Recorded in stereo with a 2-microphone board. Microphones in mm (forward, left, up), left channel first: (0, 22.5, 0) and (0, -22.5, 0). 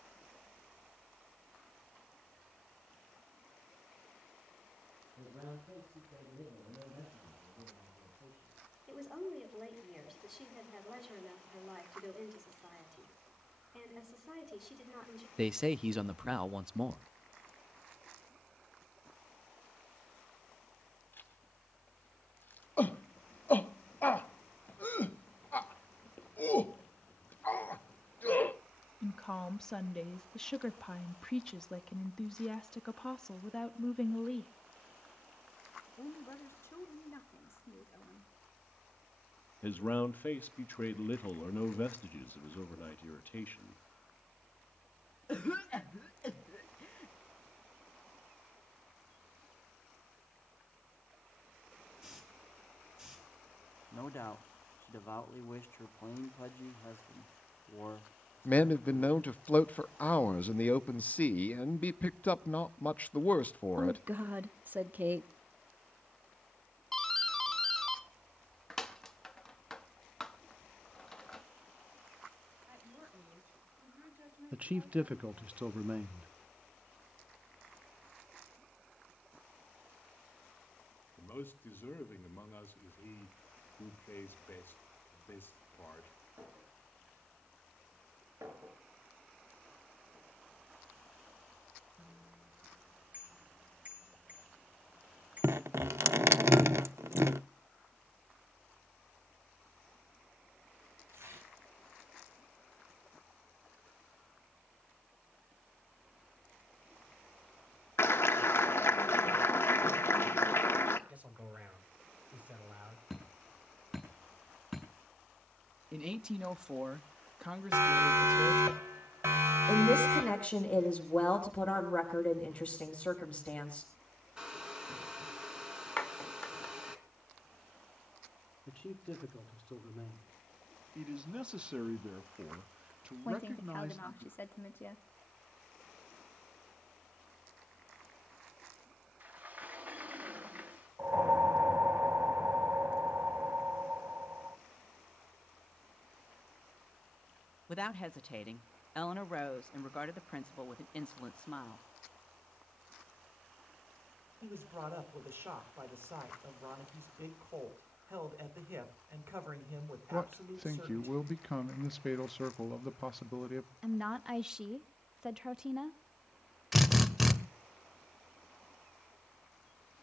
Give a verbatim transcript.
It was only of late years that she had had leisure enough in her life to go into society. And as society she did not enjoy. They say he's on the prowl once more. In calm Sundays, the sugar pine preaches like an enthusiastic apostle without moving a leaf. Only brothers children nothing, sneered Owen. His round face betrayed little or no vestiges of his overnight irritation. No doubt, she devoutly wished her plain, pudgy husband wore... Men have been known to float for hours in the open sea and be picked up not much the worse for oh, it. Oh, God, said Kate. The chief difficulty still remained. The most deserving among us is he who plays best, the best part. In eighteen oh four, Congress gave a territory. In this connection, it is well to put on record an interesting circumstance. The chief difficulty still remained. It is necessary, therefore, to Pointing recognize... Pointing to Kalganov, she said to Mitya. Without hesitating, Eleanor rose and regarded the principal with an insolent smile. He was brought up with a shock by the sight of Roniki's big colt held at the hip and covering him with what, absolute thank certainty. You, will become in this fatal circle of the possibility of... And not I she, said Troutina.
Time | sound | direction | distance
5.2 | a man speaking | 70° right (ahead or behind) | 10 m
8.9 | a woman speaking | 10° right (ahead or behind) | 7 m
15.4 | a man speaking | 15° right (ahead or behind) | 0.5 m
21.1 | a zipper | 45° left (ahead or behind) | 3.5 m
22.8 | a shout | 40° left (ahead or behind) | 0.9 m
29.0 | a woman speaking | 10° left (ahead or behind) | 1.1 m
36.0 | a woman speaking | 65° left (ahead or behind) | 1.6 m
39.6 | a man speaking | 40° left (ahead or behind) | 1.0 m
45.3 | a cough | 25° left (ahead or behind) | 1.3 m
52.0 | a hiss | 10° right (ahead or behind) | 6.5 m
53.9 | a man speaking | 60° left (ahead or behind) | 1.1 m
58.5 | a man speaking | 35° left (ahead or behind) | 0.6 m
63.8 | a woman speaking | 40° right (ahead or behind) | 0.9 m
66.9 | a doorbell | 10° left (ahead or behind) | 1.1 m
72.7 | a woman speaking | 45° right (ahead or behind) | 4 m
74.5 | a man speaking | 35° right (ahead or behind) | 0.8 m
81.2 | a man speaking | 50° left (ahead or behind) | 1.5 m
86.4 | a clink | 85° right | 7.5 m
92.0 | a bicycle bell | 35° right (ahead or behind) | 8 m
95.4 | dripping | 75° right (ahead or behind) | 0.7 m
101.1 | tearing paper | 65° right (ahead or behind) | 6 m
108.0 | a clap | 60° left (ahead or behind) | 1.3 m
111.1 | a man speaking | 30° right (ahead or behind) | 3 m
113.1 | hammering | centre (ahead or behind) | 8 m
115.9 | a man speaking | 20° right (ahead or behind) | 1.0 m
117.7 | a siren | 65° right (ahead or behind) | 2.5 m
119.7 | a woman speaking | 25° left (ahead or behind) | 4 m
124.4 | a hair dryer | 15° right (ahead or behind) | 3 m
126.0 | a clap | 25° left (ahead or behind) | 2 m
128.7 | a man speaking | 15° left (ahead or behind) | 1.9 m
130.9 | a man speaking | 25° right (ahead or behind) | 1.0 m
133.2 | a woman speaking | 50° left (ahead or behind) | 1.3 m
139.2 | a sliding door | 35° right (ahead or behind) | 0.8 m
141.0 | a whoosh | 55° right (ahead or behind) | 1.0 m
147.7 | a woman speaking | 25° left (ahead or behind) | 0.7 m
154.4 | a man speaking | 60° right (ahead or behind) | 3 m
160.1 | a man speaking | 5° right (ahead or behind) | 0.8 m
163.8 | a woman speaking | 15° right (ahead or behind) | 0.7 m
166.7 | a drill | centre (ahead or behind) | 1.6 m